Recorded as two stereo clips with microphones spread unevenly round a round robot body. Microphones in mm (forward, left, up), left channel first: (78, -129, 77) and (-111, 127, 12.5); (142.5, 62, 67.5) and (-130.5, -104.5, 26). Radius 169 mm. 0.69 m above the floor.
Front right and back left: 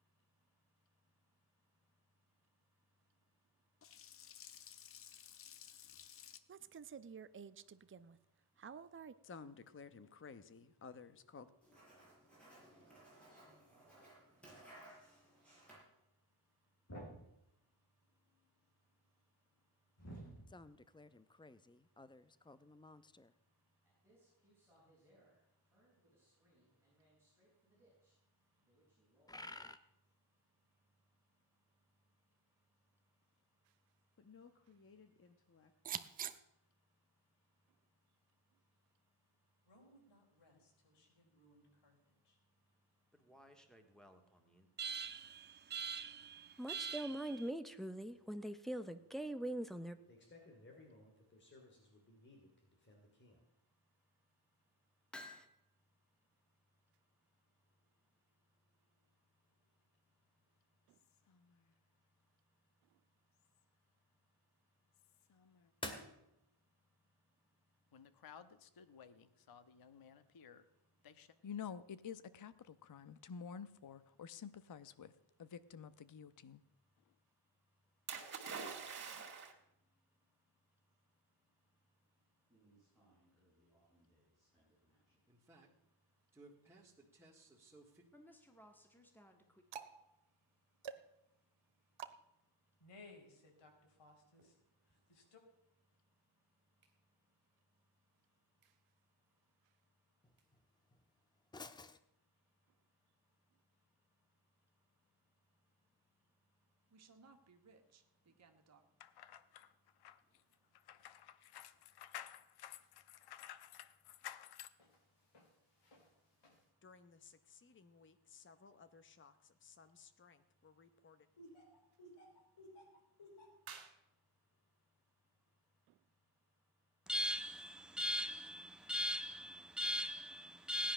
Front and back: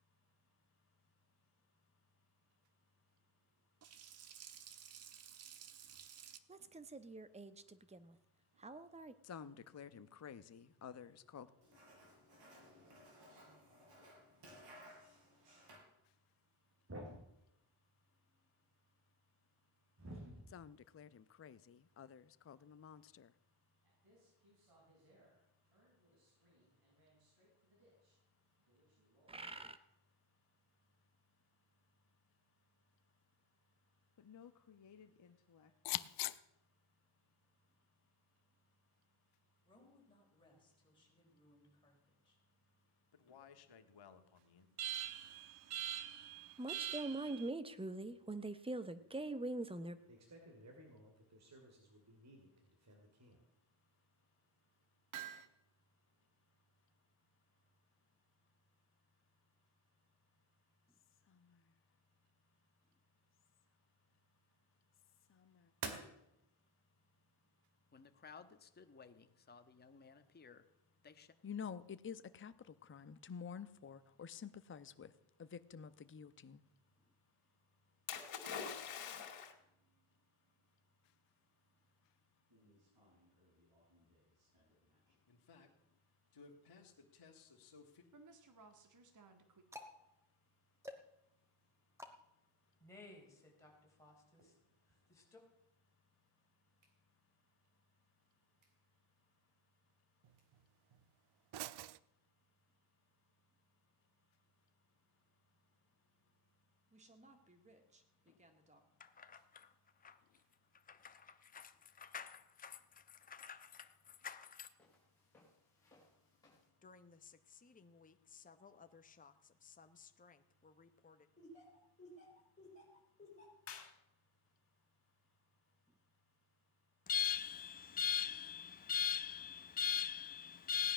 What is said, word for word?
Let's consider your age to begin with. How old are you? Some declared him crazy, others called... Some declared him crazy, others called him a monster. At this, Hugh saw his error, turned with a scream, and ran straight for the ditch. Which he rolled. But no created intellect. Rome would not rest till she had ruined Carthage. But why should I dwell upon you? Much they'll mind me, truly, when they feel the gay wings on their... They expected at every moment that their services would be needed to defend the king. Summer. Summer. When the crowd that stood waiting saw the young man appear, they sh- You know, it is a capital crime to mourn for or sympathize with a victim of the guillotine. In fact, to have passed the tests of Sophia... Were Mister Rossiter's down to quick... Nay, said Doctor Faustus. The sto... We shall not be rich, began the doctor. During the succeeding week, several other shocks of some strength were reported.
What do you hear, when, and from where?
3.8 s a running tap: 110° right, 0.8 m
6.5 s a woman speaking: 150° left, 0.7 m
9.2 s a woman speaking: straight ahead, 0.8 m
11.6 s writing: 140° right, 7 m
16.9 s a thud: 95° right, 3.5 m
20.5 s a woman speaking: 30° left, 0.6 m
23.8 s a man speaking: 150° right, 5 m
29.3 s a bird: 145° right, 0.8 m
34.2 s a woman speaking: straight ahead, 0.9 m
35.9 s scissors: 65° left, 0.6 m
39.6 s a woman speaking: 45° right, 4.5 m
43.1 s a man speaking: 40° left, 1.6 m
44.8 s an alarm: straight behind, 0.8 m
46.6 s a woman speaking: 170° right, 0.8 m
50.1 s a man speaking: 115° right, 2.5 m
55.1 s hammering: 145° right, 1.2 m
60.9 s whispering: 20° right, 0.7 m
65.8 s a door slam: 130° right, 2 m
67.9 s a man speaking: 30° right, 1.1 m
71.4 s a woman speaking: 25° right, 0.7 m
78.1 s a splash: 70° left, 2 m
82.5 s a man speaking: 145° right, 8 m
85.3 s a man speaking: 50° left, 1.7 m
88.1 s a woman speaking: 145° right, 1.5 m
89.7 s ticking: 125° left, 1.0 m
92.8 s a woman speaking: 50° right, 4 m
94.4 s a finger snap: straight behind, 3.5 m
100.2 s a pop: 130° right, 0.5 m
106.9 s a woman speaking: 150° left, 1.8 m
109.0 s keys jangling: 35° right, 0.7 m
114.8 s footsteps: 55° right, 4 m; by 116.7 s 45° right, 5.5 m
116.8 s a woman speaking: 20° right, 0.9 m
121.4 s laughter: 40° right, 4.5 m
123.7 s a clap: 80° left, 2.5 m
127.1 s an alarm: 70° left, 0.7 m